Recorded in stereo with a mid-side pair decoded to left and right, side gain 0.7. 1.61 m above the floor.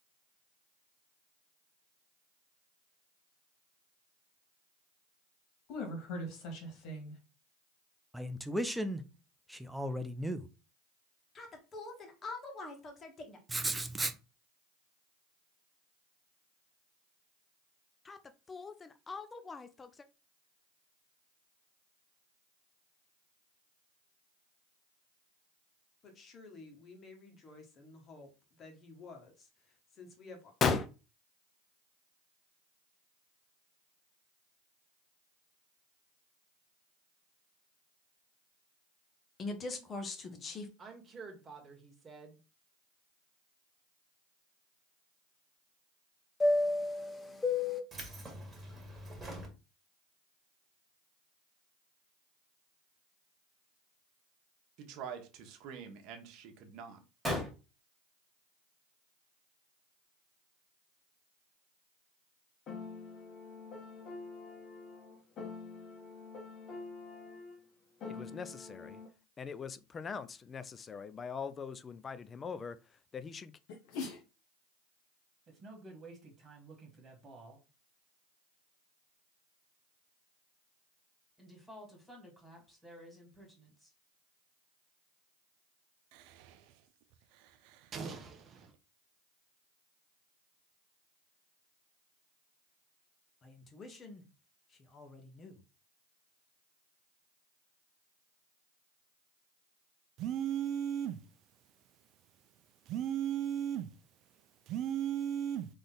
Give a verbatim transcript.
Who ever heard of such a thing? By intuition, she already knew. How the fools and all the wise folks are dignified. How the fools and all the wise folks are... But surely we may rejoice in the hope that he was, since we have... In a discourse to the chief... I'm cured, Father, he said. She tried to scream, and she could not. It was necessary, and it was pronounced necessary by all those who invited him over, that he should... It's no good wasting time looking for that ball. In default of thunderclaps, there is impertinence. By intuition, she already knew.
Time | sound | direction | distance
5.7 | a woman speaking | 60° left | 2 m
8.1 | a man speaking | straight ahead | 0.6 m
11.3 | a woman speaking | 30° left | 1.7 m
13.5 | writing | 15° right | 0.6 m
18.1 | a woman speaking | 20° left | 0.6 m
26.0 | a woman speaking | 35° left | 1.7 m
30.6 | a gunshot | 35° left | 0.7 m
39.4 | a woman speaking | 30° left | 1.3 m
40.8 | a woman speaking | 20° right | 1.9 m
46.4 | a chime | 15° left | 0.8 m
47.9 | keys jangling | 20° right | 2.0 m
54.8 | a man speaking | 60° right | 1.3 m
57.2 | a gunshot | 5° right | 2.5 m
62.7 | a piano | 45° left | 1.5 m
68.1 | a man speaking | 30° left | 0.5 m
73.7 | a sneeze | 70° left | 1.0 m
75.5 | a man speaking | 35° right | 1.9 m
81.4 | a woman speaking | 5° left | 2.5 m
86.1 | whispering | 70° right | 0.7 m
87.9 | an explosion | 30° right | 1.0 m
93.4 | a man speaking | 30° left | 1.4 m
100.2 | a phone buzzing | 50° right | 0.5 m